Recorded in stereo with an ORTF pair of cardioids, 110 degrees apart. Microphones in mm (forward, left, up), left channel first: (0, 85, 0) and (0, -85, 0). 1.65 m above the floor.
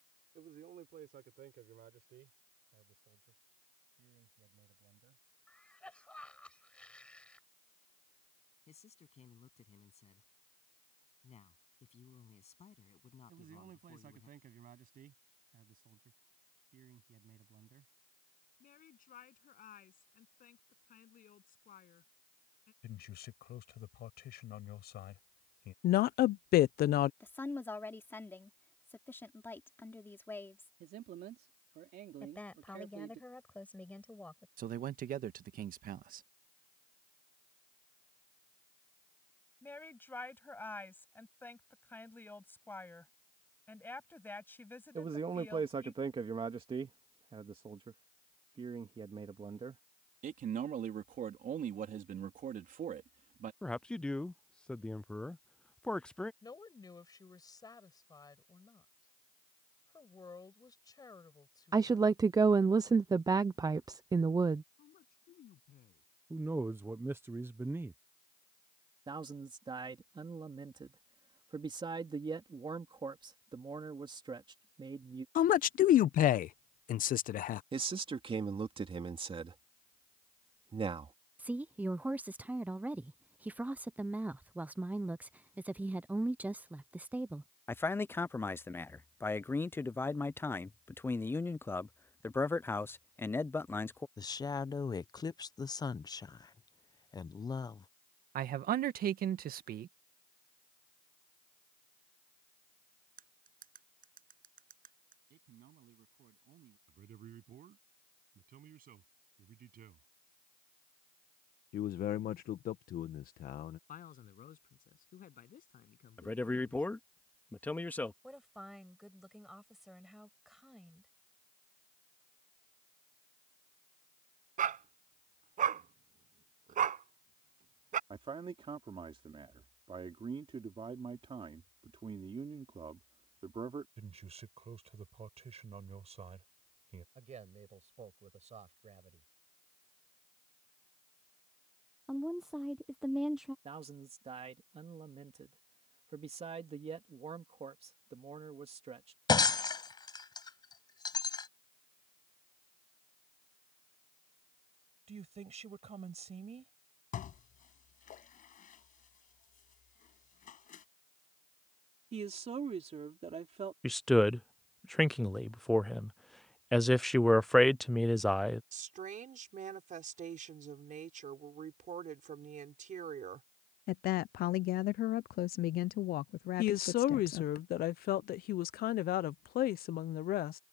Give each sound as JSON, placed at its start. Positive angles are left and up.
{"t": 0.3, "sound": "a man speaking", "azimuth_deg": -55}
{"t": 5.5, "sound": "a cough", "azimuth_deg": 5}
{"t": 8.7, "sound": "a man speaking", "azimuth_deg": 40}
{"t": 13.3, "sound": "a man speaking", "azimuth_deg": -55}
{"t": 18.6, "sound": "a woman speaking", "azimuth_deg": 55}
{"t": 22.8, "sound": "a man speaking", "azimuth_deg": 70}
{"t": 25.8, "sound": "a woman speaking", "azimuth_deg": 65}
{"t": 27.2, "sound": "a woman speaking", "azimuth_deg": 10}
{"t": 30.8, "sound": "a man speaking", "azimuth_deg": -70}
{"t": 32.2, "sound": "a woman speaking", "azimuth_deg": 10}
{"t": 34.6, "sound": "a man speaking", "azimuth_deg": -60}
{"t": 39.6, "sound": "a woman speaking", "azimuth_deg": 10}
{"t": 45.0, "sound": "a man speaking", "azimuth_deg": -35}
{"t": 50.2, "sound": "a man speaking", "azimuth_deg": -55}
{"t": 53.6, "sound": "a man speaking", "azimuth_deg": 5}
{"t": 56.4, "sound": "a woman speaking", "azimuth_deg": 20}
{"t": 61.7, "sound": "a woman speaking", "azimuth_deg": -20}
{"t": 64.8, "sound": "a man speaking", "azimuth_deg": 60}
{"t": 66.3, "sound": "a man speaking", "azimuth_deg": -15}
{"t": 69.1, "sound": "a man speaking", "azimuth_deg": -30}
{"t": 75.3, "sound": "a man speaking", "azimuth_deg": 55}
{"t": 77.7, "sound": "a man speaking", "azimuth_deg": -30}
{"t": 81.4, "sound": "a woman speaking", "azimuth_deg": -10}
{"t": 87.7, "sound": "a man speaking", "azimuth_deg": 15}
{"t": 94.2, "sound": "a woman speaking", "azimuth_deg": 25}
{"t": 98.3, "sound": "a man speaking", "azimuth_deg": -60}
{"t": 103.2, "sound": "cutlery clinking", "azimuth_deg": -55}
{"t": 105.3, "sound": "a man speaking", "azimuth_deg": -70}
{"t": 106.9, "sound": "a man speaking", "azimuth_deg": -60}
{"t": 111.7, "sound": "a man speaking", "azimuth_deg": 60}
{"t": 113.9, "sound": "a man speaking", "azimuth_deg": 55}
{"t": 116.2, "sound": "a man speaking", "azimuth_deg": 10}
{"t": 118.2, "sound": "a woman speaking", "azimuth_deg": 0}
{"t": 124.6, "sound": "a dog barking", "azimuth_deg": -50}
{"t": 128.1, "sound": "a man speaking", "azimuth_deg": -35}
{"t": 134.0, "sound": "a man speaking", "azimuth_deg": -40}
{"t": 137.2, "sound": "a man speaking", "azimuth_deg": -45}
{"t": 142.1, "sound": "a woman speaking", "azimuth_deg": -5}
{"t": 143.7, "sound": "a man speaking", "azimuth_deg": -35}
{"t": 149.3, "sound": "breaking glass", "azimuth_deg": 25}
{"t": 155.1, "sound": "a woman speaking", "azimuth_deg": -40}
{"t": 157.1, "sound": "dishes clattering", "azimuth_deg": 50}
{"t": 162.1, "sound": "a woman speaking", "azimuth_deg": -40}
{"t": 163.8, "sound": "a man speaking", "azimuth_deg": 0}
{"t": 168.7, "sound": "a woman speaking", "azimuth_deg": -50}
{"t": 173.9, "sound": "a woman speaking", "azimuth_deg": 65}
{"t": 176.6, "sound": "a woman speaking", "azimuth_deg": 60}